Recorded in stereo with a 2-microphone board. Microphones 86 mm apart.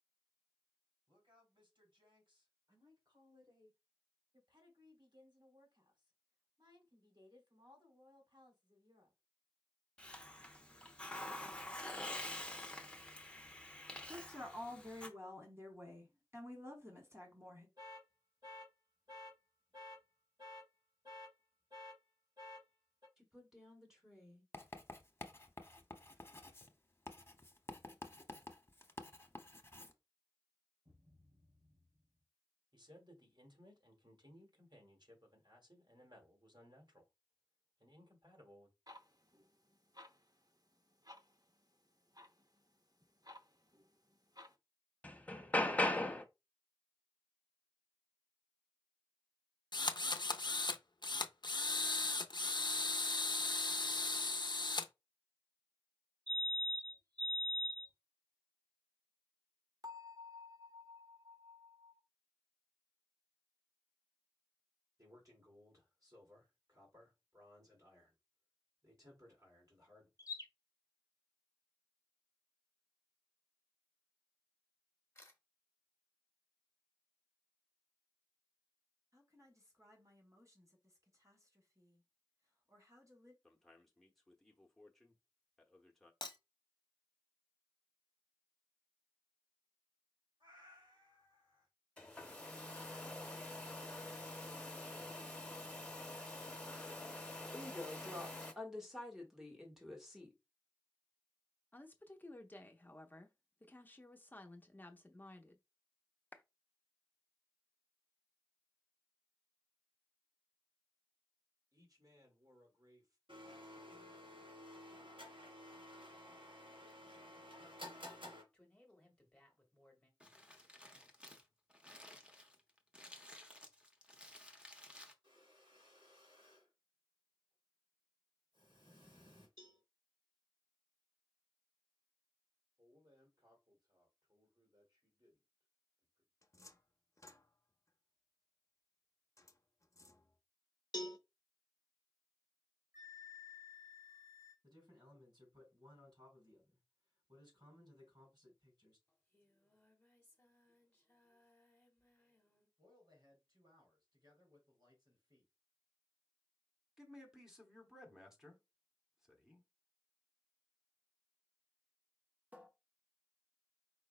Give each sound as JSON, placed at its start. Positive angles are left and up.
{"t": 1.1, "sound": "a man speaking", "side_deg": -70, "distance_m": 2.5}
{"t": 2.7, "sound": "a woman speaking", "side_deg": -55, "distance_m": 3.0}
{"t": 4.3, "sound": "a woman speaking", "side_deg": -60, "distance_m": 2.0}
{"t": 10.0, "sound": "a hiss", "side_deg": 10, "distance_m": 0.8}
{"t": 14.1, "sound": "a woman speaking", "side_deg": -30, "distance_m": 1.3}
{"t": 17.8, "sound": "an alarm", "side_deg": -50, "distance_m": 2.5}
{"t": 23.2, "sound": "a woman speaking", "side_deg": -5, "distance_m": 1.4}
{"t": 24.5, "sound": "writing", "side_deg": 30, "distance_m": 0.7}
{"t": 30.9, "sound": "a thud", "side_deg": -80, "distance_m": 3.5}
{"t": 32.7, "sound": "a man speaking", "side_deg": -60, "distance_m": 1.6}
{"t": 38.9, "sound": "ticking", "side_deg": -50, "distance_m": 0.6}
{"t": 45.0, "sound": "hammering", "side_deg": 15, "distance_m": 0.6}
{"t": 49.7, "sound": "a drill", "side_deg": 60, "distance_m": 0.5}
{"t": 56.3, "sound": "a fire alarm", "side_deg": -55, "distance_m": 3.0}
{"t": 59.8, "sound": "a bell", "side_deg": -50, "distance_m": 0.9}
{"t": 65.0, "sound": "a man speaking", "side_deg": -45, "distance_m": 1.9}
{"t": 70.2, "sound": "a bird", "side_deg": 40, "distance_m": 0.7}
{"t": 75.2, "sound": "a camera shutter", "side_deg": 30, "distance_m": 0.9}
{"t": 79.1, "sound": "a woman speaking", "side_deg": -40, "distance_m": 1.7}
{"t": 83.4, "sound": "a man speaking", "side_deg": 0, "distance_m": 0.8}
{"t": 86.2, "sound": "breaking glass", "side_deg": 65, "distance_m": 0.8}
{"t": 90.4, "sound": "a cat meowing", "side_deg": -60, "distance_m": 2.5}
{"t": 92.0, "sound": "a hair dryer", "side_deg": 15, "distance_m": 0.8}
{"t": 97.5, "sound": "a woman speaking", "side_deg": -5, "distance_m": 1.2}
{"t": 101.7, "sound": "a woman speaking", "side_deg": 20, "distance_m": 0.7}
{"t": 106.3, "sound": "a clap", "side_deg": 20, "distance_m": 0.5}
{"t": 111.7, "sound": "a man speaking", "side_deg": -45, "distance_m": 1.6}
{"t": 113.3, "sound": "a blender", "side_deg": -80, "distance_m": 2.0}
{"t": 118.5, "sound": "a man speaking", "side_deg": 10, "distance_m": 1.3}
{"t": 120.2, "sound": "crumpling", "side_deg": -10, "distance_m": 0.7}
{"t": 125.2, "sound": "breathing", "side_deg": -70, "distance_m": 3.0}
{"t": 129.6, "sound": "a cowbell", "side_deg": -55, "distance_m": 3.5}
{"t": 132.8, "sound": "a man speaking", "side_deg": -50, "distance_m": 1.8}
{"t": 136.4, "sound": "a cupboard door", "side_deg": 35, "distance_m": 0.5}
{"t": 140.9, "sound": "a cowbell", "side_deg": 50, "distance_m": 0.6}
{"t": 142.9, "sound": "a flute", "side_deg": -50, "distance_m": 3.0}
{"t": 144.6, "sound": "a man speaking", "side_deg": -55, "distance_m": 4.0}
{"t": 149.1, "sound": "singing", "side_deg": 20, "distance_m": 1.2}
{"t": 152.8, "sound": "a man speaking", "side_deg": -50, "distance_m": 4.0}
{"t": 157.0, "sound": "a man speaking", "side_deg": -5, "distance_m": 1.1}
{"t": 162.5, "sound": "a cupboard door", "side_deg": -20, "distance_m": 0.7}